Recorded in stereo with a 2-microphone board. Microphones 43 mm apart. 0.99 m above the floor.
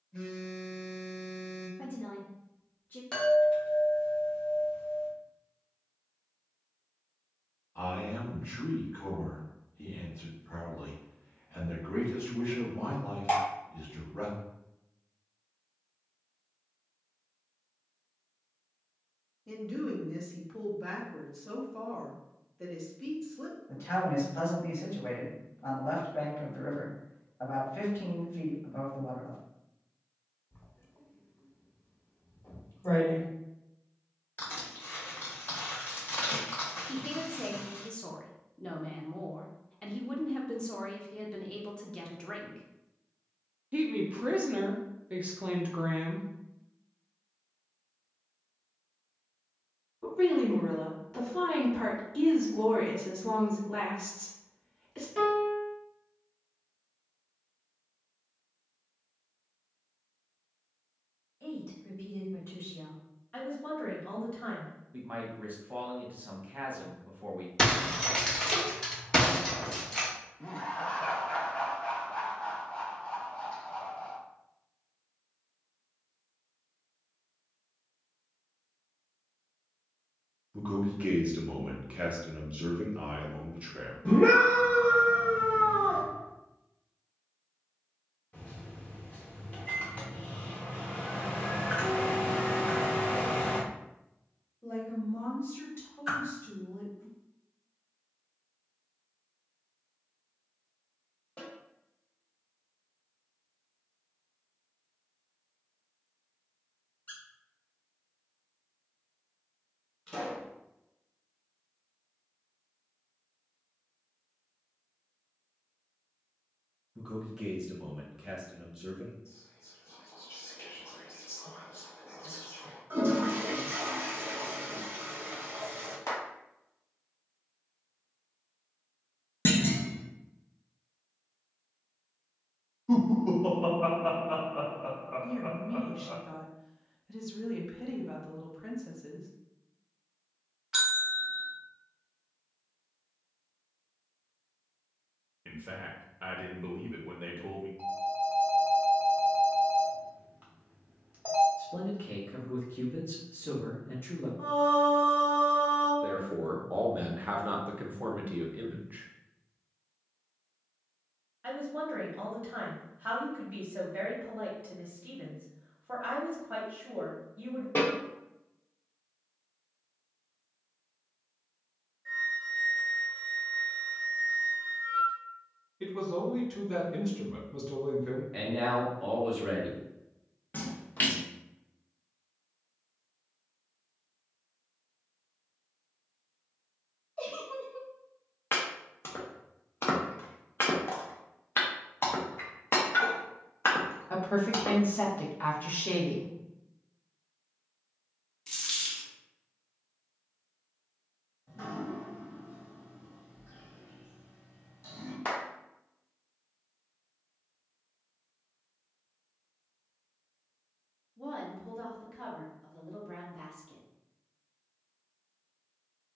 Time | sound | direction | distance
0.1 | a phone buzzing | 20° left (ahead or behind) | 0.8 m
1.8 | a woman speaking | 40° left (ahead or behind) | 0.6 m
3.1 | a chime | 20° left (ahead or behind) | 1.0 m
7.8 | a man speaking | 75° left (ahead or behind) | 1.2 m
13.3 | dripping | 55° left (ahead or behind) | 1.0 m
19.5 | a woman speaking | centre (ahead or behind) | 0.8 m
23.7 | a man speaking | 75° left (ahead or behind) | 1.4 m
30.5 | writing | 80° left | 1.3 m
34.4 | crushing | 50° left (ahead or behind) | 1.1 m
36.9 | a woman speaking | 20° left (ahead or behind) | 0.6 m
43.7 | a woman speaking | 35° right (ahead or behind) | 0.6 m
50.0 | a woman speaking | 20° left (ahead or behind) | 1.4 m
55.2 | a piano | centre (ahead or behind) | 0.8 m
61.4 | a woman speaking | 70° left (ahead or behind) | 1.4 m
63.3 | a woman speaking | 30° left (ahead or behind) | 1.0 m
64.9 | a man speaking | 40° right (ahead or behind) | 0.7 m
67.6 | breaking glass | 15° left (ahead or behind) | 0.8 m
70.4 | laughter | 25° left (ahead or behind) | 0.6 m
80.5 | a man speaking | 30° right (ahead or behind) | 0.7 m
84.0 | a scream | 30° left (ahead or behind) | 0.9 m
88.3 | a microwave | 35° left (ahead or behind) | 0.9 m
94.6 | a woman speaking | 55° left (ahead or behind) | 1.4 m
96.1 | a whoosh | 10° right (ahead or behind) | 0.9 m
101.4 | a snare drum | 30° left (ahead or behind) | 1.0 m
107.1 | a squeak | 40° left (ahead or behind) | 0.7 m
110.1 | a pop | 10° left (ahead or behind) | 1.4 m
117.0 | a man speaking | 15° right (ahead or behind) | 0.9 m
119.2 | whispering | 75° left (ahead or behind) | 1.3 m
122.9 | a toilet flushing | 55° right (ahead or behind) | 0.6 m
126.1 | a clap | 75° left (ahead or behind) | 1.5 m
129.4 | a clunk | 50° left (ahead or behind) | 0.6 m
132.9 | laughter | centre (ahead or behind) | 0.8 m
135.2 | a woman speaking | centre (ahead or behind) | 0.6 m
140.7 | a bell | 10° right (ahead or behind) | 0.8 m
145.4 | a man speaking | 40° right (ahead or behind) | 0.7 m
147.8 | a phone ringing | 40° right (ahead or behind) | 0.7 m
151.6 | a man speaking | 55° left (ahead or behind) | 0.9 m
154.4 | singing | 75° left (ahead or behind) | 1.3 m
156.0 | a man speaking | 40° right (ahead or behind) | 0.5 m
161.4 | a woman speaking | 40° right (ahead or behind) | 1.0 m
167.8 | a snare drum | 65° left (ahead or behind) | 1.0 m
172.1 | a flute | 5° right (ahead or behind) | 1.0 m
175.8 | a man speaking | 5° left (ahead or behind) | 1.3 m
178.3 | a man speaking | 5° right (ahead or behind) | 0.8 m
180.5 | a splash | 40° left (ahead or behind) | 0.6 m
187.2 | a giggle | 30° left (ahead or behind) | 0.6 m
188.5 | chopping | 65° left (ahead or behind) | 0.6 m
194.1 | a woman speaking | 45° left (ahead or behind) | 0.7 m
198.5 | a dropped coin | 15° left (ahead or behind) | 0.6 m
201.5 | dripping | 75° left (ahead or behind) | 1.4 m
205.2 | a clap | 35° left (ahead or behind) | 0.9 m
211.2 | a woman speaking | 5° right (ahead or behind) | 1.2 m